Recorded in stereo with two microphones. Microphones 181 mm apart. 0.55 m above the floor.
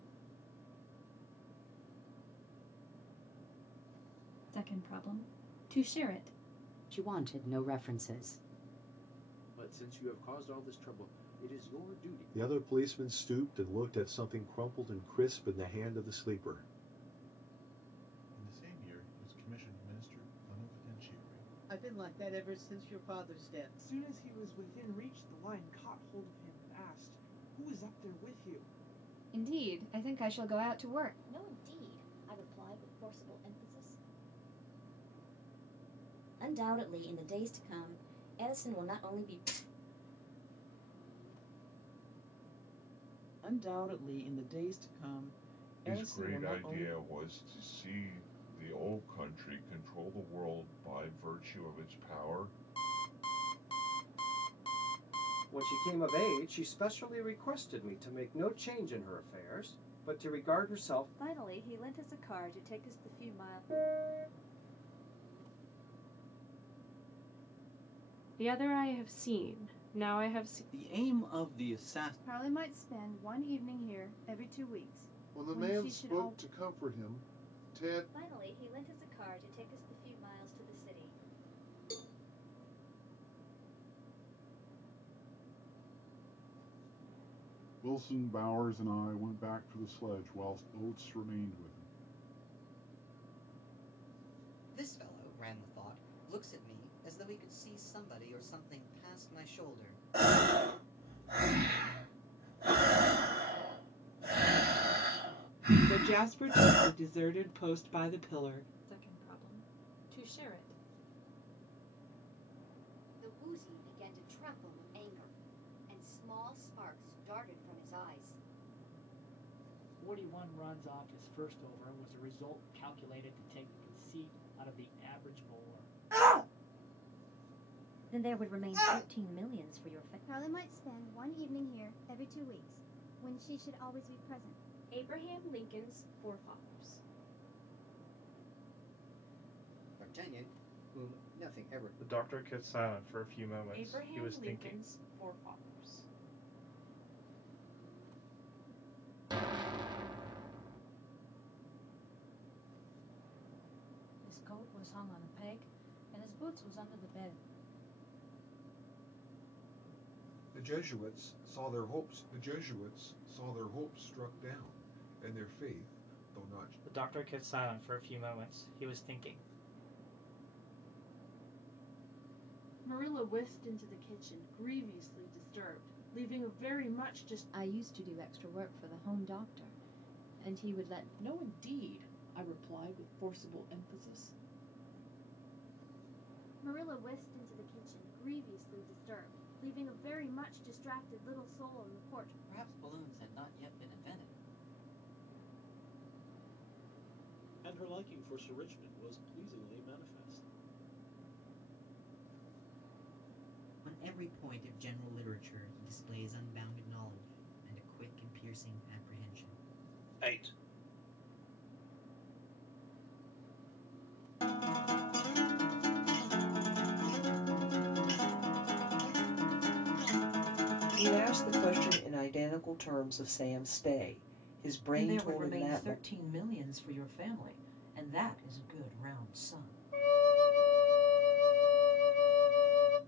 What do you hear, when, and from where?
4.5 s a woman speaking: 40° left (ahead or behind), 1.0 m
6.9 s a woman speaking: 5° left (ahead or behind), 0.7 m
9.6 s a man speaking: 40° left (ahead or behind), 0.8 m
12.3 s a man speaking: 25° right (ahead or behind), 0.9 m
18.4 s a man speaking: 50° right (ahead or behind), 1.7 m
21.7 s a man speaking: 20° right (ahead or behind), 0.6 m
23.8 s a woman speaking: 40° left (ahead or behind), 0.9 m
29.3 s a woman speaking: 30° right (ahead or behind), 1.0 m
31.3 s a woman speaking: 20° right (ahead or behind), 1.3 m
36.4 s a woman speaking: 50° right (ahead or behind), 1.2 m
39.5 s a dropped coin: 60° left (ahead or behind), 1.0 m
43.4 s a woman speaking: 5° right (ahead or behind), 0.8 m
45.9 s a man speaking: 50° right (ahead or behind), 1.8 m
52.8 s an alarm clock: 30° left (ahead or behind), 0.6 m
55.5 s a man speaking: 25° left (ahead or behind), 1.1 m
61.2 s a woman speaking: 15° left (ahead or behind), 0.7 m
63.7 s a piano: 65° right (ahead or behind), 0.8 m
68.4 s a woman speaking: 5° left (ahead or behind), 0.6 m
70.7 s a man speaking: centre (ahead or behind), 0.8 m
72.3 s a woman speaking: 10° left (ahead or behind), 0.7 m
75.3 s a man speaking: 20° right (ahead or behind), 1.2 m
78.1 s a woman speaking: 55° right (ahead or behind), 1.6 m
81.9 s a cowbell: 55° left (ahead or behind), 0.8 m
87.8 s a man speaking: 15° left (ahead or behind), 0.8 m
94.7 s a man speaking: 50° left (ahead or behind), 1.5 m
100.1 s a gasp: 60° right (ahead or behind), 1.0 m
105.9 s a woman speaking: 40° left (ahead or behind), 1.3 m
108.9 s a woman speaking: 25° left (ahead or behind), 1.2 m
113.2 s a woman speaking: 50° right (ahead or behind), 1.7 m
120.0 s a man speaking: 45° left (ahead or behind), 1.2 m
126.1 s a shout: 15° right (ahead or behind), 0.6 m
128.1 s a woman speaking: 10° right (ahead or behind), 0.7 m
130.3 s a woman speaking: 20° left (ahead or behind), 0.6 m
134.9 s a woman speaking: 45° left (ahead or behind), 1.6 m
140.0 s a man speaking: 35° right (ahead or behind), 1.4 m
142.0 s a man speaking: 10° left (ahead or behind), 1.3 m
143.7 s a woman speaking: 50° right (ahead or behind), 1.3 m
149.3 s an explosion: 25° right (ahead or behind), 0.6 m
154.2 s a woman speaking: 10° left (ahead or behind), 1.1 m
160.5 s a man speaking: 15° left (ahead or behind), 1.1 m
162.3 s a man speaking: 25° right (ahead or behind), 1.5 m
166.8 s a man speaking: 30° right (ahead or behind), 1.0 m
172.8 s a woman speaking: 50° left (ahead or behind), 1.8 m
177.5 s a woman speaking: 20° right (ahead or behind), 0.6 m
181.2 s a woman speaking: 45° right (ahead or behind), 1.2 m
186.6 s a woman speaking: 20° left (ahead or behind), 0.7 m
192.5 s a man speaking: 35° left (ahead or behind), 1.4 m
197.6 s a man speaking: 40° left (ahead or behind), 1.0 m
203.8 s a man speaking: 45° right (ahead or behind), 2.0 m
210.2 s a man speaking: 30° left (ahead or behind), 0.9 m
214.4 s a guitar: 30° left (ahead or behind), 1.4 m
221.0 s a woman speaking: 45° left (ahead or behind), 1.6 m
224.9 s a woman speaking: 50° right (ahead or behind), 2 m
229.9 s a flute: 50° left (ahead or behind), 0.8 m